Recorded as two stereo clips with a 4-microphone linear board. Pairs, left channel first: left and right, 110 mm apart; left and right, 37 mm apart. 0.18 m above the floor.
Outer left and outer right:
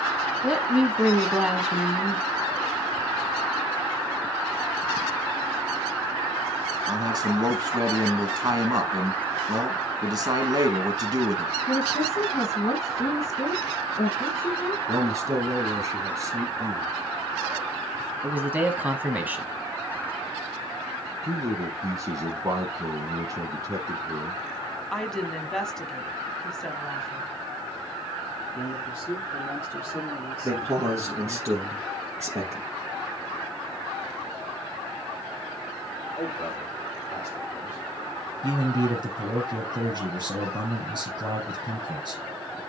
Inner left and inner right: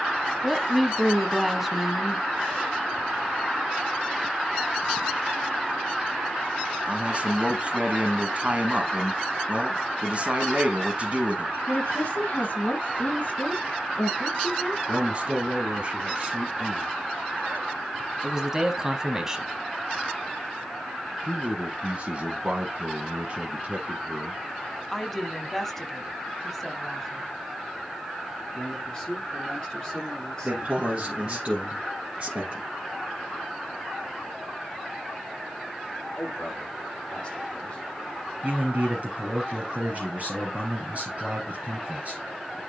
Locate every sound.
0.4 s a woman speaking: 5° right (ahead or behind), 1.0 m
6.9 s a man speaking: 35° right (ahead or behind), 1.6 m
11.7 s a woman speaking: 35° left (ahead or behind), 1.5 m
14.9 s a man speaking: 30° right (ahead or behind), 1.4 m
18.2 s a man speaking: 15° right (ahead or behind), 1.0 m
21.2 s a man speaking: 35° right (ahead or behind), 1.4 m
24.9 s a woman speaking: 5° left (ahead or behind), 1.0 m
28.6 s a man speaking: 20° left (ahead or behind), 2 m
30.4 s a man speaking: 30° right (ahead or behind), 2.5 m
36.2 s a man speaking: 25° left (ahead or behind), 6 m
38.4 s a man speaking: 40° right (ahead or behind), 4 m